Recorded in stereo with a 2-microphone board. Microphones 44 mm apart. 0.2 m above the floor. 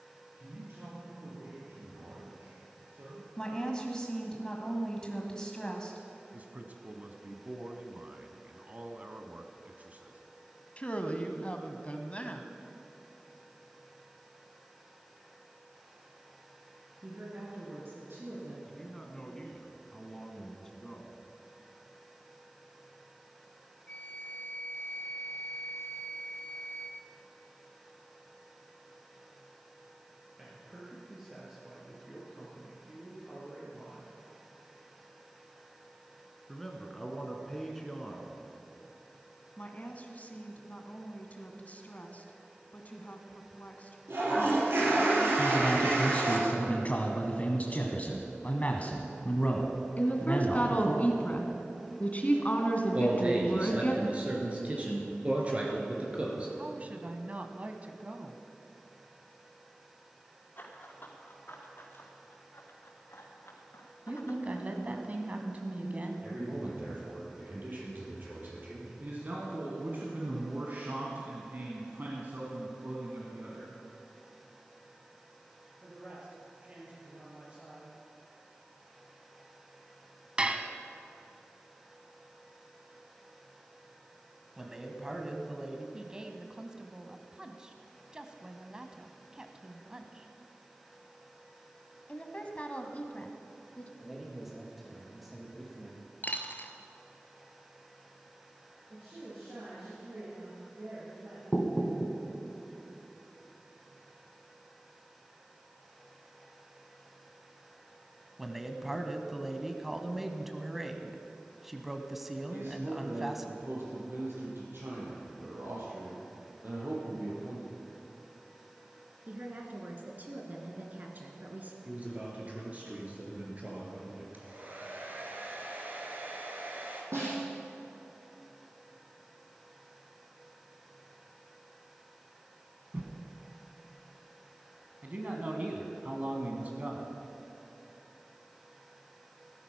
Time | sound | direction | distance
0.4 | a man speaking | 65° right (ahead or behind) | 5.5 m
3.4 | a woman speaking | 15° left (ahead or behind) | 1.4 m
6.3 | a man speaking | 35° right (ahead or behind) | 1.2 m
10.8 | a man speaking | 30° left (ahead or behind) | 1.1 m
17.0 | a woman speaking | 50° right (ahead or behind) | 3.5 m
18.7 | a man speaking | 15° left (ahead or behind) | 1.8 m
23.9 | a flute | 40° left (ahead or behind) | 0.8 m
30.4 | a man speaking | 15° right (ahead or behind) | 4 m
36.5 | a man speaking | 10° left (ahead or behind) | 2 m
39.6 | a woman speaking | 35° left (ahead or behind) | 1.5 m
44.1 | a toilet flushing | 65° right (ahead or behind) | 5.5 m
45.4 | a man speaking | 35° left (ahead or behind) | 1.2 m
50.0 | a woman speaking | 35° left (ahead or behind) | 1.9 m
52.9 | a man speaking | 30° right (ahead or behind) | 3 m
56.6 | a woman speaking | 35° right (ahead or behind) | 1.1 m
60.6 | running footsteps | 45° left (ahead or behind) | 4 m
64.1 | a woman speaking | 35° right (ahead or behind) | 1.8 m
66.2 | a man speaking | 45° right (ahead or behind) | 6 m
69.0 | a man speaking | 45° right (ahead or behind) | 2 m
75.8 | a man speaking | 30° right (ahead or behind) | 5.5 m
80.4 | dishes clattering | 25° right (ahead or behind) | 0.9 m
84.6 | a man speaking | 10° right (ahead or behind) | 1.5 m
85.9 | a woman speaking | 15° right (ahead or behind) | 1.1 m
92.1 | a woman speaking | 30° left (ahead or behind) | 1.4 m
94.0 | a man speaking | 5° right (ahead or behind) | 4.5 m
96.2 | a dropped coin | 45° left (ahead or behind) | 1.1 m
98.9 | a woman speaking | 45° right (ahead or behind) | 5 m
101.5 | knocking | 5° right (ahead or behind) | 1.7 m
108.4 | a man speaking | 5° right (ahead or behind) | 1.1 m
112.5 | a man speaking | 60° right (ahead or behind) | 5.5 m
119.3 | a woman speaking | 40° right (ahead or behind) | 2 m
121.8 | a man speaking | 35° right (ahead or behind) | 4 m
124.3 | a hair dryer | 45° right (ahead or behind) | 2.5 m
127.1 | a snare drum | 70° right (ahead or behind) | 4.5 m
132.9 | a whoosh | 45° right (ahead or behind) | 1.8 m
135.0 | a man speaking | 35° right (ahead or behind) | 2 m